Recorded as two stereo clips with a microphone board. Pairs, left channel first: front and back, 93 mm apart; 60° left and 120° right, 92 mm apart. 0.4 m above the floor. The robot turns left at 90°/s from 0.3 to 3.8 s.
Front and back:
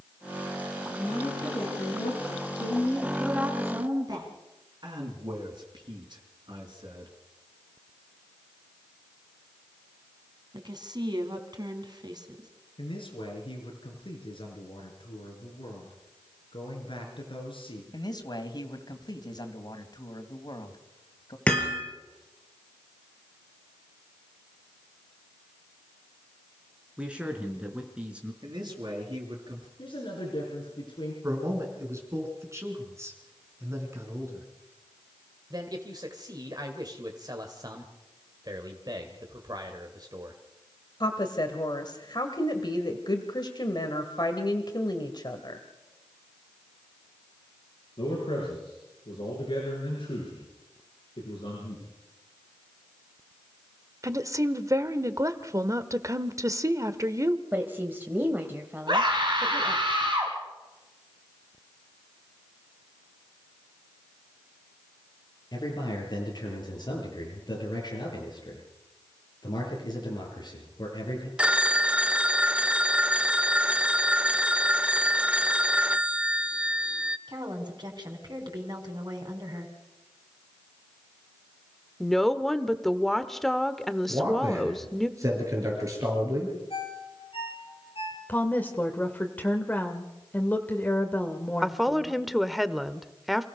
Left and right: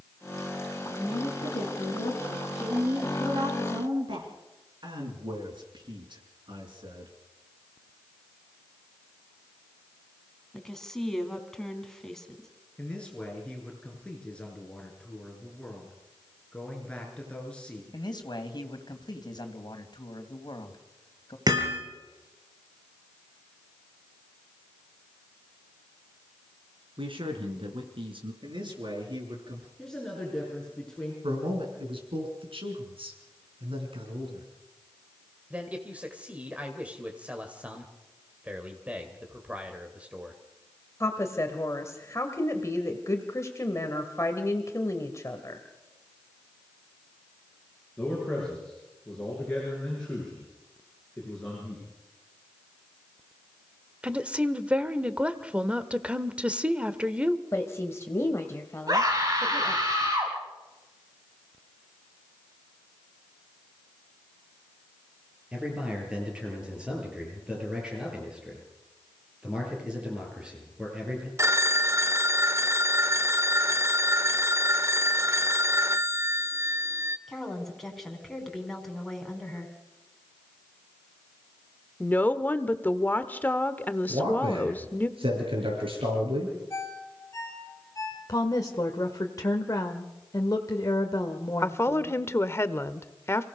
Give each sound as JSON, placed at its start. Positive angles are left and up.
{"t": 0.8, "sound": "a woman speaking", "azimuth_deg": 130, "distance_m": 5.0}
{"t": 4.8, "sound": "a man speaking", "azimuth_deg": -150, "distance_m": 5.5}
{"t": 10.5, "sound": "a woman speaking", "azimuth_deg": 145, "distance_m": 3.0}
{"t": 12.8, "sound": "a man speaking", "azimuth_deg": -20, "distance_m": 5.0}
{"t": 17.9, "sound": "a man speaking", "azimuth_deg": 30, "distance_m": 2.5}
{"t": 21.5, "sound": "hammering", "azimuth_deg": -75, "distance_m": 5.0}
{"t": 27.0, "sound": "a man speaking", "azimuth_deg": -105, "distance_m": 4.0}
{"t": 28.4, "sound": "a man speaking", "azimuth_deg": -145, "distance_m": 6.5}
{"t": 29.8, "sound": "a woman speaking", "azimuth_deg": -25, "distance_m": 6.0}
{"t": 31.2, "sound": "a man speaking", "azimuth_deg": -125, "distance_m": 5.5}
{"t": 35.5, "sound": "a man speaking", "azimuth_deg": 170, "distance_m": 2.0}
{"t": 41.0, "sound": "a woman speaking", "azimuth_deg": 10, "distance_m": 1.8}
{"t": 48.0, "sound": "a man speaking", "azimuth_deg": -20, "distance_m": 7.5}
{"t": 54.0, "sound": "a woman speaking", "azimuth_deg": 170, "distance_m": 1.1}
{"t": 57.5, "sound": "a woman speaking", "azimuth_deg": 115, "distance_m": 1.5}
{"t": 58.9, "sound": "a scream", "azimuth_deg": -160, "distance_m": 3.0}
{"t": 65.5, "sound": "a man speaking", "azimuth_deg": -40, "distance_m": 7.0}
{"t": 71.4, "sound": "a phone ringing", "azimuth_deg": -115, "distance_m": 0.6}
{"t": 77.3, "sound": "a woman speaking", "azimuth_deg": 145, "distance_m": 4.0}
{"t": 82.0, "sound": "a woman speaking", "azimuth_deg": 80, "distance_m": 1.0}
{"t": 84.1, "sound": "a man speaking", "azimuth_deg": -130, "distance_m": 7.0}
{"t": 86.7, "sound": "a ringtone", "azimuth_deg": 0, "distance_m": 4.5}
{"t": 88.3, "sound": "a woman speaking", "azimuth_deg": 60, "distance_m": 1.5}
{"t": 91.6, "sound": "a woman speaking", "azimuth_deg": 90, "distance_m": 1.0}